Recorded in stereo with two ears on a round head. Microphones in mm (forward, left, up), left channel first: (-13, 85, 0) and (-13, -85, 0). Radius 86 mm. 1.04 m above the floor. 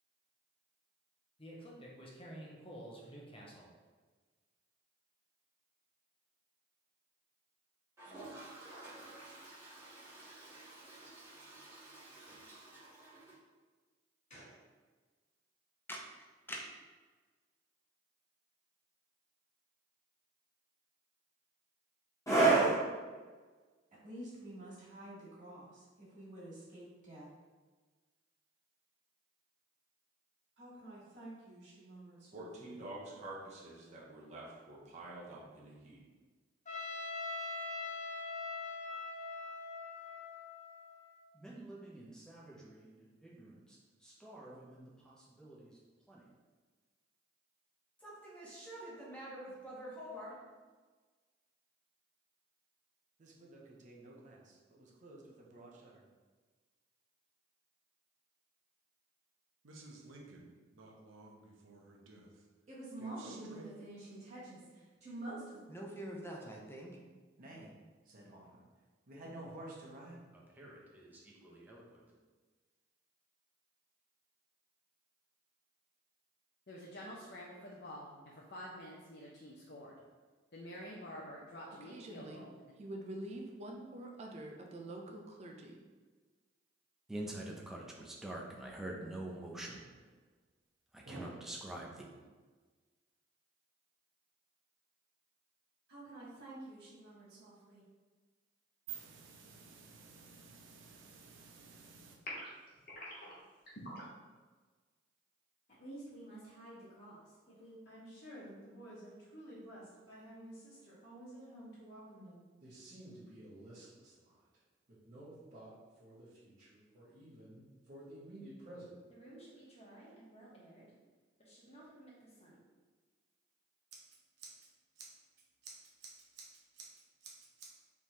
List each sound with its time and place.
1.4 s a man speaking: 30° left (ahead or behind), 0.8 m
8.0 s a toilet flushing: 15° right (ahead or behind), 1.7 m
14.3 s a gunshot: 45° left (ahead or behind), 1.8 m
15.9 s a camera shutter: 10° left (ahead or behind), 0.5 m
22.3 s a scream: 20° left (ahead or behind), 1.2 m
23.9 s a woman speaking: 45° right (ahead or behind), 1.8 m
30.6 s a woman speaking: 65° right (ahead or behind), 1.9 m
32.3 s a man speaking: 35° right (ahead or behind), 1.1 m
36.6 s a trumpet: 40° left (ahead or behind), 0.8 m
41.3 s a man speaking: 5° left (ahead or behind), 0.9 m
48.0 s a woman speaking: 10° left (ahead or behind), 1.3 m
53.2 s a man speaking: 40° right (ahead or behind), 0.8 m
59.6 s a man speaking: 75° right (ahead or behind), 0.9 m
62.7 s a woman speaking: 40° right (ahead or behind), 1.6 m
65.7 s a man speaking: 15° left (ahead or behind), 0.6 m
67.4 s a man speaking: 50° right (ahead or behind), 1.2 m
70.3 s a man speaking: 10° right (ahead or behind), 0.9 m
76.7 s a woman speaking: 55° left (ahead or behind), 0.6 m
81.7 s a woman speaking: 35° right (ahead or behind), 0.6 m
87.1 s a man speaking: centre (ahead or behind), 0.5 m
91.0 s a thud: 80° right, 1.6 m
95.9 s a woman speaking: 60° right (ahead or behind), 1.7 m
98.9 s a hiss: 70° right (ahead or behind), 0.6 m
102.3 s a gasp: 50° left (ahead or behind), 1.1 m
105.7 s a woman speaking: 50° left (ahead or behind), 1.3 m
107.8 s a woman speaking: 60° left (ahead or behind), 1.3 m
112.6 s a man speaking: 45° right (ahead or behind), 1.3 m
119.1 s a woman speaking: 35° left (ahead or behind), 1.2 m
123.9 s scissors: 55° right (ahead or behind), 0.8 m